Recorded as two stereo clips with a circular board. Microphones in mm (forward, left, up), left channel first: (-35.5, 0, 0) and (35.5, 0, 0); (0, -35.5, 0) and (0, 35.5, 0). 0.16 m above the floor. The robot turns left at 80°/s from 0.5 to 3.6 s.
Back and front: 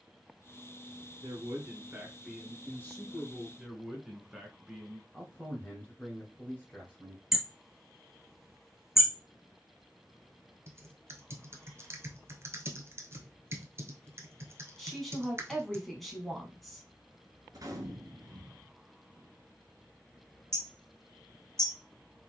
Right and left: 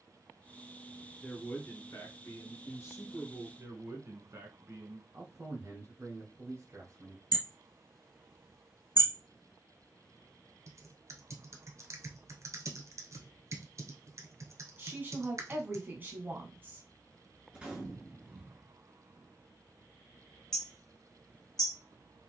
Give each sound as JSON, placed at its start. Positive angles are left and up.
{"t": 1.2, "sound": "a man speaking", "azimuth_deg": 0, "distance_m": 2.5}
{"t": 3.6, "sound": "a man speaking", "azimuth_deg": 85, "distance_m": 1.9}
{"t": 5.1, "sound": "a man speaking", "azimuth_deg": 120, "distance_m": 2.0}
{"t": 7.3, "sound": "hammering", "azimuth_deg": -85, "distance_m": 0.9}
{"t": 10.7, "sound": "typing on a keyboard", "azimuth_deg": 50, "distance_m": 1.0}
{"t": 14.8, "sound": "a woman speaking", "azimuth_deg": 95, "distance_m": 1.2}
{"t": 17.5, "sound": "a gunshot", "azimuth_deg": 15, "distance_m": 1.5}
{"t": 20.5, "sound": "hammering", "azimuth_deg": -10, "distance_m": 0.9}